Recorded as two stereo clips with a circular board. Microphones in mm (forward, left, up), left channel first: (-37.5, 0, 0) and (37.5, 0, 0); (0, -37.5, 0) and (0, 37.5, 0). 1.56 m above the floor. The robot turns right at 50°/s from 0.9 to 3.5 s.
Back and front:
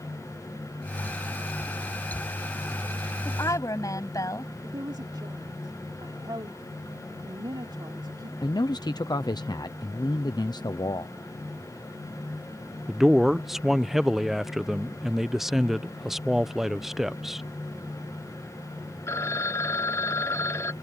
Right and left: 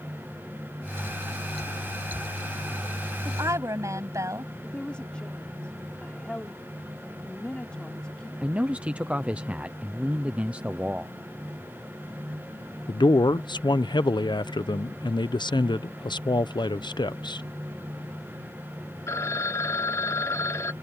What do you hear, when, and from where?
3.2 s a woman speaking: 125° left; by 4.5 s 135° left
4.6 s a woman speaking: 15° right
8.4 s a man speaking: 160° left
12.9 s a man speaking: 85° right
19.1 s a phone ringing: 135° right